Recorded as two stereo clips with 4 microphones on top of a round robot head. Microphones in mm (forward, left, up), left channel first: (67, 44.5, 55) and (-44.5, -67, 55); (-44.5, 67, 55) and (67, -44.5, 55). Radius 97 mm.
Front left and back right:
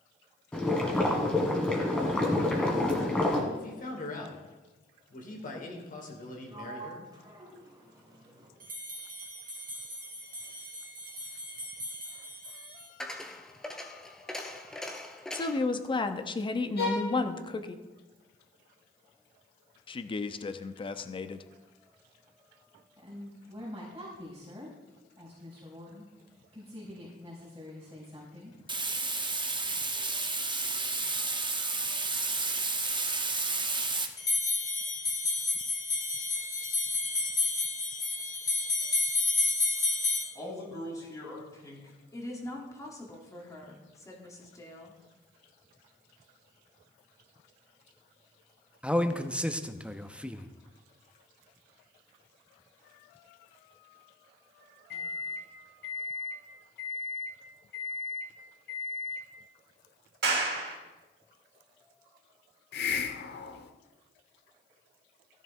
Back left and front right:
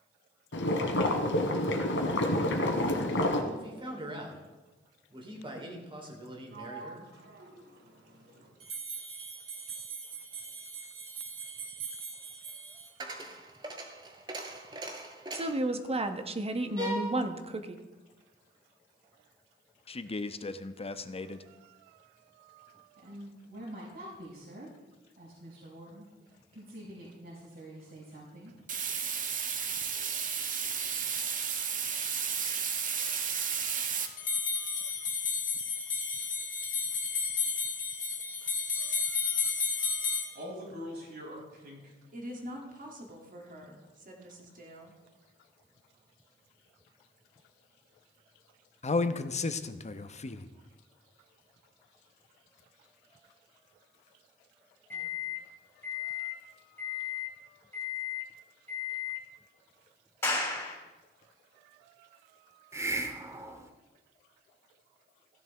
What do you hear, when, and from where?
0.5 s boiling: 130° left, 1.7 m
3.5 s a man speaking: 15° left, 3 m
6.5 s a sliding door: 70° right, 3 m
8.6 s a bell: 100° right, 3.5 m
13.0 s a dropped coin: 35° right, 0.7 m
15.3 s a woman speaking: 5° right, 1.0 m
16.8 s a violin: 20° left, 5.5 m
19.9 s a man speaking: 95° left, 0.6 m
23.0 s a woman speaking: 65° right, 4.5 m
28.7 s frying: 75° right, 1.1 m
34.2 s a bell: 110° left, 2 m
40.4 s a man speaking: 25° right, 5.5 m
42.1 s a woman speaking: 25° right, 2 m
48.8 s a man speaking: 145° left, 0.7 m
54.9 s a microwave: 60° left, 4.5 m
60.2 s a clap: 150° right, 3.5 m
62.7 s a hiss: 30° left, 1.1 m